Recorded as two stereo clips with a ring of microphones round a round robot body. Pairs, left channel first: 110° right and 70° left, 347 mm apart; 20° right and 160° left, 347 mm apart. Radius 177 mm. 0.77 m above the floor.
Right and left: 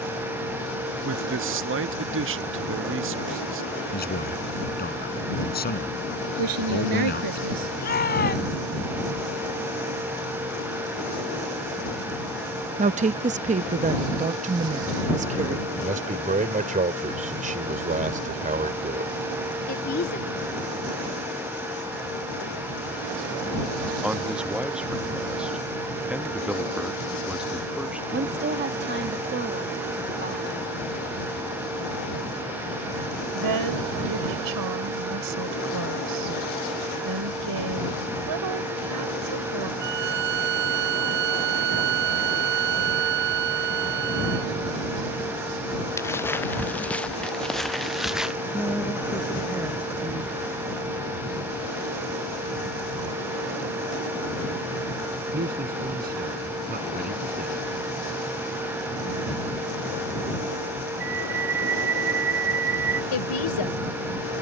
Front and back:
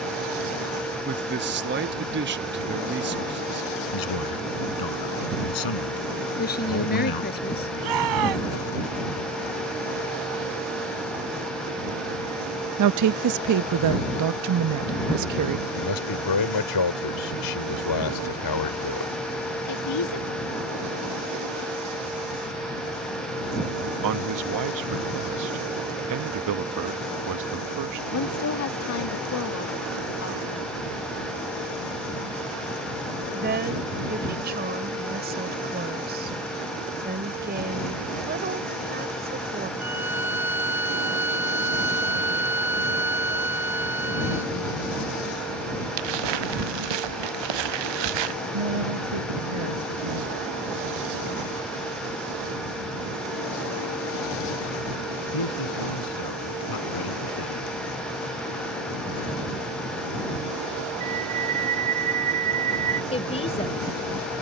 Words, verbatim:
With this slight addition to their resources, his daughter, Donna, and son Ray, wishing you a Merry Christmas, Peggy. Now take this paper that Doctor Minuta has carried. You must be very much altered since she was last at Howard Grove. At least... On his wife's request, Henry developed difficulties in first... One still has time before one. Red with the charm once of rose, one day little purple. No, don't take it home, Henry. Proof and promise letter, part three to fifty. Ibiza.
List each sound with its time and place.
1.1 s a man speaking: 110° left
3.9 s a man speaking: 50° right
6.4 s a woman speaking: 40° left
7.8 s a shout: 175° right
12.8 s a woman speaking: 135° left
15.8 s a man speaking: straight ahead
19.7 s a woman speaking: 50° right
24.0 s a man speaking: 155° left
28.1 s a woman speaking: 15° left
33.3 s a woman speaking: 95° left
39.8 s a violin: 75° left
46.0 s footsteps: 165° left; by 48.4 s 155° left
48.5 s a woman speaking: 155° left
55.3 s a man speaking: 5° left
61.0 s a flute: 120° left
63.1 s a woman speaking: 95° right